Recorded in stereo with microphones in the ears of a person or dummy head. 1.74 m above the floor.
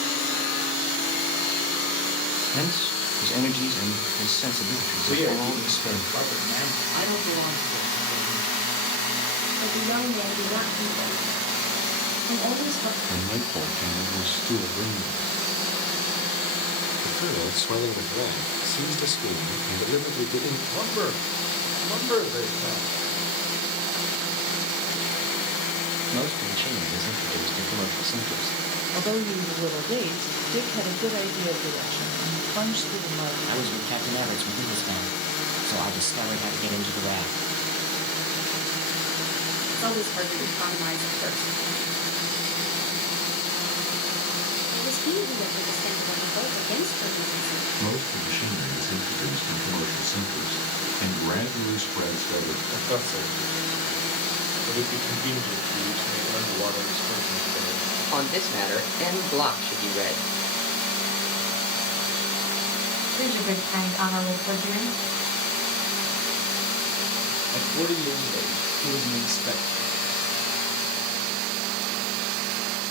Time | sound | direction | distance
2.5 | a man speaking | 10° left (ahead or behind) | 0.6 m
5.1 | a man speaking | 20° right (ahead or behind) | 1.9 m
6.9 | a man speaking | 50° right (ahead or behind) | 1.3 m
9.6 | a woman speaking | 30° right (ahead or behind) | 1.1 m
13.1 | a man speaking | 5° right (ahead or behind) | 0.7 m
17.0 | a man speaking | 60° left (ahead or behind) | 0.7 m
20.7 | a man speaking | 5° right (ahead or behind) | 1.4 m
26.1 | a man speaking | 20° right (ahead or behind) | 0.6 m
28.9 | a woman speaking | 25° right (ahead or behind) | 0.5 m
33.5 | a man speaking | 25° right (ahead or behind) | 0.6 m
39.7 | a woman speaking | 10° right (ahead or behind) | 2 m
44.7 | a woman speaking | 50° left (ahead or behind) | 0.6 m
47.8 | a man speaking | 15° left (ahead or behind) | 2.0 m
52.7 | a man speaking | 35° right (ahead or behind) | 1.6 m
58.0 | a man speaking | 5° left (ahead or behind) | 1.0 m
63.2 | a woman speaking | 15° right (ahead or behind) | 2 m
67.5 | a man speaking | centre (ahead or behind) | 1.8 m